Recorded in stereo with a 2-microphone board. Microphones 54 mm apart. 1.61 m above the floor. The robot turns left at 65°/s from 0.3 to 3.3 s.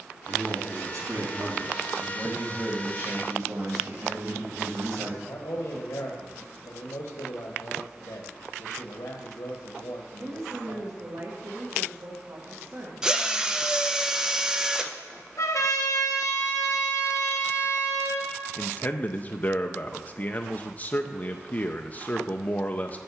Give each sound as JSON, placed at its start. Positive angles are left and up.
{"t": 0.3, "sound": "a man speaking", "azimuth_deg": -55, "distance_m": 4.0}
{"t": 1.9, "sound": "a man speaking", "azimuth_deg": 5, "distance_m": 2.0}
{"t": 5.3, "sound": "a man speaking", "side_deg": 75, "distance_m": 1.5}
{"t": 10.2, "sound": "a woman speaking", "side_deg": -85, "distance_m": 1.8}
{"t": 13.0, "sound": "a drill", "side_deg": -15, "distance_m": 0.7}
{"t": 15.4, "sound": "a trumpet", "side_deg": 70, "distance_m": 1.9}
{"t": 18.6, "sound": "a man speaking", "side_deg": 30, "distance_m": 0.5}